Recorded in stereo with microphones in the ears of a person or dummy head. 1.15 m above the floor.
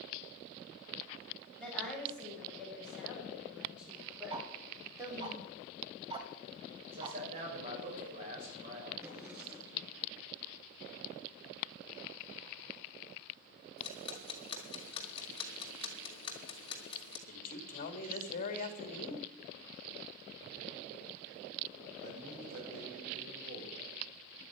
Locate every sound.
1.6 s a woman speaking: 5° left (ahead or behind), 6.5 m; by 5.3 s 20° right (ahead or behind), 3 m
4.3 s ticking: 30° right (ahead or behind), 1.7 m
6.9 s a man speaking: 45° right (ahead or behind), 6.5 m
9.0 s a drawer: 10° right (ahead or behind), 6 m
13.8 s ticking: 30° left (ahead or behind), 1.6 m
17.3 s a man speaking: 40° left (ahead or behind), 2 m
22.0 s a man speaking: 65° right (ahead or behind), 4.5 m